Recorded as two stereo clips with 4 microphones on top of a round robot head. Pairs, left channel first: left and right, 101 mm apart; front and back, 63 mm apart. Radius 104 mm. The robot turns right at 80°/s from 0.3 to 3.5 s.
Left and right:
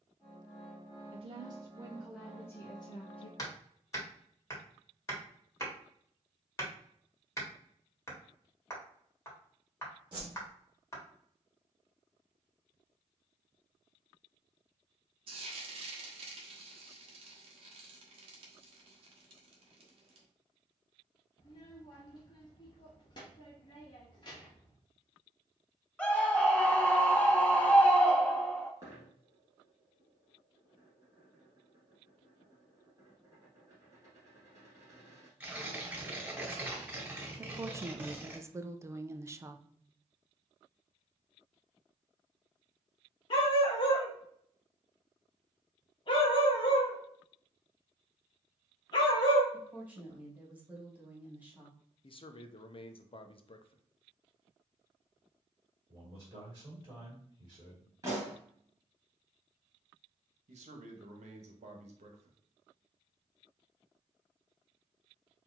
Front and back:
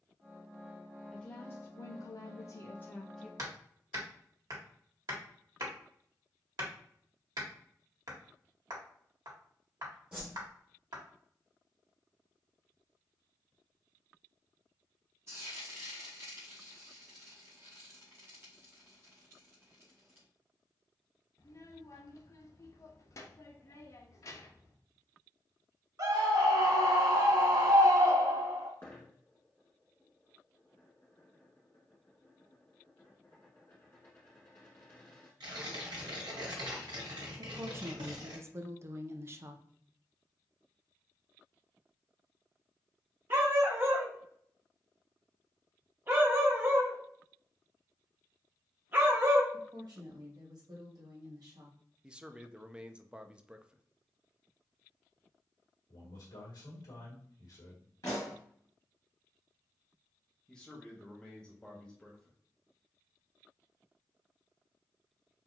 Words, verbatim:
At last, when calamity attacked you, No one who can pick up cutthroat layers. But fortunately, there was little doing in the shop. But fortunately, there was little doing in the shop. He surveyed the remains of Bobby's breakfast. One must die sometime, he said. He surveyed the remains of Bobby's breakfast.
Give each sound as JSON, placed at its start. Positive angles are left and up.
{"t": 1.1, "sound": "a woman speaking", "azimuth_deg": -80, "distance_m": 0.6}
{"t": 3.4, "sound": "hammering", "azimuth_deg": 145, "distance_m": 1.8}
{"t": 10.1, "sound": "a whoosh", "azimuth_deg": -105, "distance_m": 0.9}
{"t": 15.3, "sound": "frying", "azimuth_deg": -115, "distance_m": 0.9}
{"t": 21.4, "sound": "a child speaking", "azimuth_deg": 35, "distance_m": 1.0}
{"t": 26.0, "sound": "a scream", "azimuth_deg": 165, "distance_m": 1.9}
{"t": 28.8, "sound": "a dropped coin", "azimuth_deg": -40, "distance_m": 1.2}
{"t": 35.4, "sound": "tearing paper", "azimuth_deg": -165, "distance_m": 2.0}
{"t": 37.4, "sound": "a woman speaking", "azimuth_deg": -145, "distance_m": 0.6}
{"t": 43.3, "sound": "a dog barking", "azimuth_deg": 125, "distance_m": 0.9}
{"t": 49.5, "sound": "a woman speaking", "azimuth_deg": -165, "distance_m": 1.9}
{"t": 52.0, "sound": "a man speaking", "azimuth_deg": 105, "distance_m": 0.7}
{"t": 55.9, "sound": "a man speaking", "azimuth_deg": -30, "distance_m": 2.0}
{"t": 58.0, "sound": "a pop", "azimuth_deg": -30, "distance_m": 1.1}
{"t": 60.5, "sound": "a man speaking", "azimuth_deg": -85, "distance_m": 1.2}